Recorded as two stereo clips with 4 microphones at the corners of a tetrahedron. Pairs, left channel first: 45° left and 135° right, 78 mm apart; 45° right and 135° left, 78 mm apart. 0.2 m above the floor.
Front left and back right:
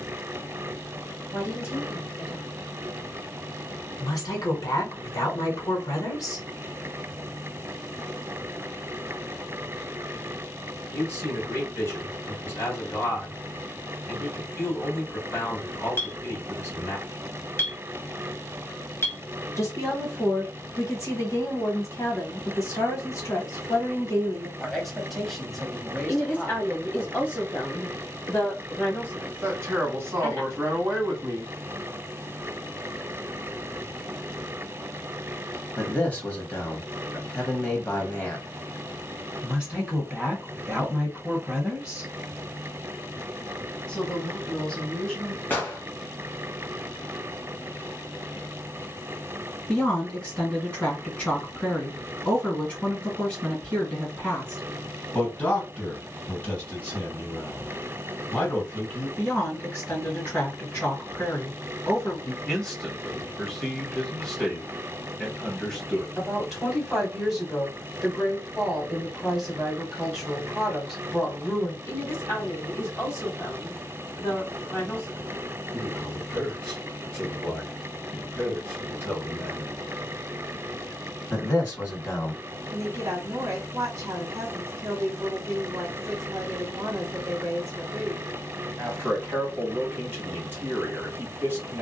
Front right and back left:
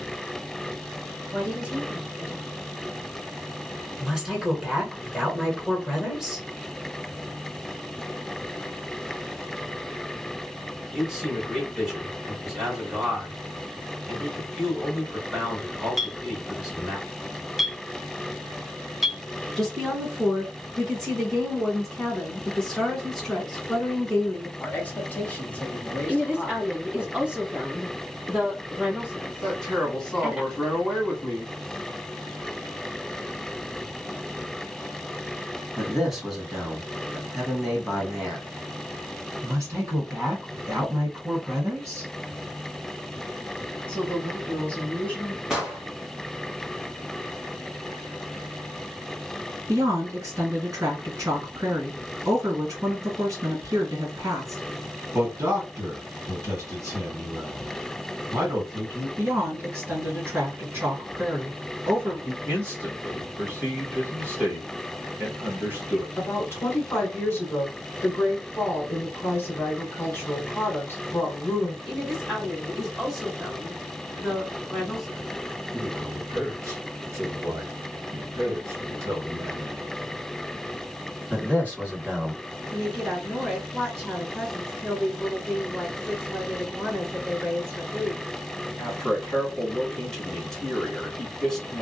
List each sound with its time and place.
1.3 s a woman speaking: 70° left, 1.5 m
4.0 s a woman speaking: 50° left, 1.6 m
10.9 s a man speaking: 55° left, 1.9 m
16.0 s a clink: 45° left, 0.6 m
19.6 s a woman speaking: 35° left, 1.2 m
24.6 s a man speaking: 45° right, 1.0 m
26.1 s a woman speaking: 75° left, 1.1 m
29.4 s a man speaking: 115° right, 1.4 m
35.8 s a man speaking: 45° left, 1.1 m
39.4 s a woman speaking: 145° left, 1.2 m
43.9 s a woman speaking: 10° right, 1.0 m
45.5 s an explosion: 60° left, 1.2 m
49.7 s a woman speaking: 110° left, 1.9 m
55.1 s a man speaking: 105° left, 2 m
59.2 s a woman speaking: 110° left, 1.4 m
62.2 s a man speaking: 115° left, 1.4 m
66.2 s a woman speaking: 50° right, 1.4 m
71.9 s a woman speaking: 40° left, 1.9 m
75.7 s a man speaking: 105° left, 1.6 m
81.3 s a man speaking: 75° left, 1.9 m
82.7 s a woman speaking: 130° right, 1.5 m
88.8 s a man speaking: 115° right, 1.3 m